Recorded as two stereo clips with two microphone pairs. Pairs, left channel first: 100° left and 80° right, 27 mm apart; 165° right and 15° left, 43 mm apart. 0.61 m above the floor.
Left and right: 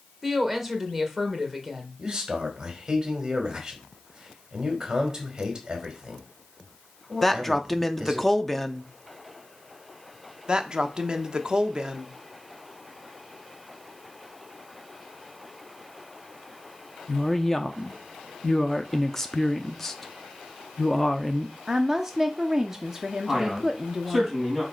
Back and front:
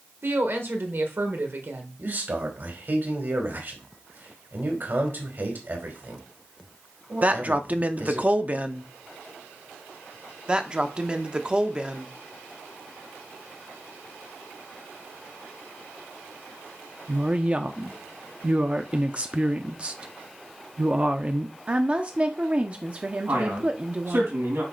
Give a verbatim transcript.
Theo answered in the affirmative again. You start by hating the irrational, and you come to hate everything. That Every, dropped him into the coal bin. That dropped him into the coal bin. You are young. You are inexperienced. You are in... I must make arrangements for him to I be am. put into one. Certainly not.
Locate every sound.
0.2 s a woman speaking: straight ahead, 1.8 m
2.0 s a man speaking: 20° right, 3 m
7.2 s a man speaking: 20° left, 0.7 m
10.5 s a man speaking: 40° right, 1.0 m
17.1 s a woman speaking: 35° left, 0.7 m
21.7 s a woman speaking: 15° right, 0.7 m
23.3 s a man speaking: 10° left, 4.5 m